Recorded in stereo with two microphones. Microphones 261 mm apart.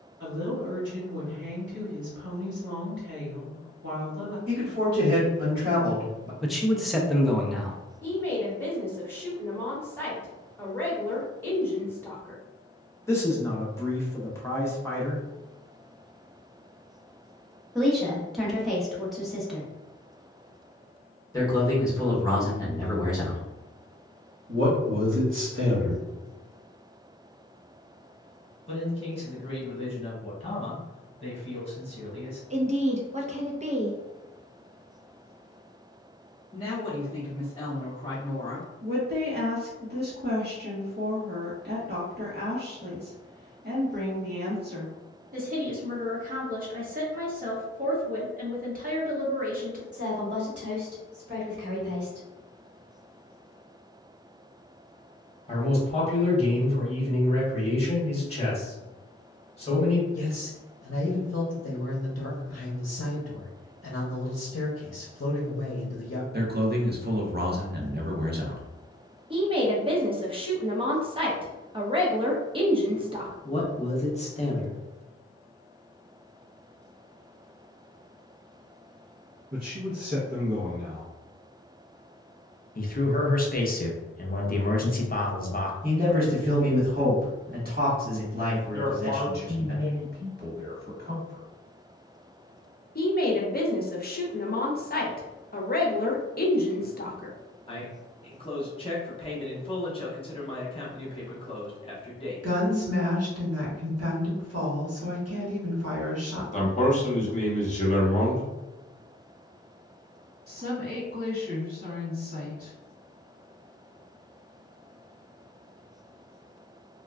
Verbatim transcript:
A little urchin would hang to his pony's long tail, while the He could forge ahead untraveled. But she would set them going now. He made a business of shooting 'em on sight. A reg'lar Injun stalker. This is not a brief for the prize fighter. Felicia turned her face towards her sister. Their clothing is full of rosin and never wears out. What was its standard? But in the case of the great religion of Gautama, they feel sincerely as... Indeed, what can it be? Now what do you think of Miss Eleanor? Cried Nora. Would they ask this question for her at Doctor Ashley's and bring the answer? This hideous murder accomplished, I set myself forthwith and with entire deliberation to serve on buttered toast, spread with curry paste. Our most popular game for evening recreation is chess. So many... Yes, and I even felt that they were in the dark behind the side door and on the little staircase floating away into the yacht. Their clothing is full of rosin and never wears out. He made a business of shooting 'em on sight. A reg'lar Injun stalker. What was its standard? But she would set them going now. He threw her her spacesuit and one of the emergency bottles bottom. He endeavors to fill me with hope and talks as if life were a possession to keep at. There are far too many people there for comfort. He made a business of shooting 'em on sight. A reg'lar Injun stalker. I enclosed check for payment in full and shall consider my account in your paper closed after date. Gun smashed in that confounded fall, so I can't even fire a shot. Some person whose name is Gillermont. Some eight glaciers are in sight.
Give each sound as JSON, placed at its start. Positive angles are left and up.
{"t": 0.2, "sound": "a woman speaking", "side_deg": -45, "distance_m": 1.4}
{"t": 4.5, "sound": "a man speaking", "side_deg": -40, "distance_m": 1.3}
{"t": 6.4, "sound": "a man speaking", "side_deg": 0, "distance_m": 0.6}
{"t": 8.0, "sound": "a woman speaking", "side_deg": 10, "distance_m": 1.1}
{"t": 13.1, "sound": "a man speaking", "side_deg": 10, "distance_m": 0.8}
{"t": 17.8, "sound": "a woman speaking", "side_deg": 0, "distance_m": 0.9}
{"t": 21.3, "sound": "a man speaking", "side_deg": 15, "distance_m": 1.1}
{"t": 24.5, "sound": "a man speaking", "side_deg": -50, "distance_m": 1.3}
{"t": 28.7, "sound": "a man speaking", "side_deg": 25, "distance_m": 1.2}
{"t": 32.5, "sound": "a woman speaking", "side_deg": -25, "distance_m": 0.5}
{"t": 36.5, "sound": "a woman speaking", "side_deg": 20, "distance_m": 0.8}
{"t": 38.8, "sound": "a woman speaking", "side_deg": -40, "distance_m": 1.0}
{"t": 45.3, "sound": "a woman speaking", "side_deg": -35, "distance_m": 1.1}
{"t": 49.9, "sound": "a woman speaking", "side_deg": -45, "distance_m": 1.3}
{"t": 55.5, "sound": "a man speaking", "side_deg": 25, "distance_m": 1.2}
{"t": 60.1, "sound": "a man speaking", "side_deg": 55, "distance_m": 0.7}
{"t": 66.3, "sound": "a man speaking", "side_deg": -40, "distance_m": 0.6}
{"t": 69.3, "sound": "a woman speaking", "side_deg": -20, "distance_m": 0.8}
{"t": 73.5, "sound": "a man speaking", "side_deg": 25, "distance_m": 0.7}
{"t": 79.5, "sound": "a man speaking", "side_deg": -35, "distance_m": 0.7}
{"t": 82.8, "sound": "a man speaking", "side_deg": 35, "distance_m": 0.6}
{"t": 85.8, "sound": "a man speaking", "side_deg": -35, "distance_m": 1.7}
{"t": 88.7, "sound": "a man speaking", "side_deg": -40, "distance_m": 1.5}
{"t": 93.0, "sound": "a woman speaking", "side_deg": 35, "distance_m": 0.7}
{"t": 97.7, "sound": "a man speaking", "side_deg": 20, "distance_m": 0.9}
{"t": 102.4, "sound": "a woman speaking", "side_deg": -65, "distance_m": 1.1}
{"t": 106.5, "sound": "a man speaking", "side_deg": 30, "distance_m": 0.8}
{"t": 110.5, "sound": "a woman speaking", "side_deg": -40, "distance_m": 1.7}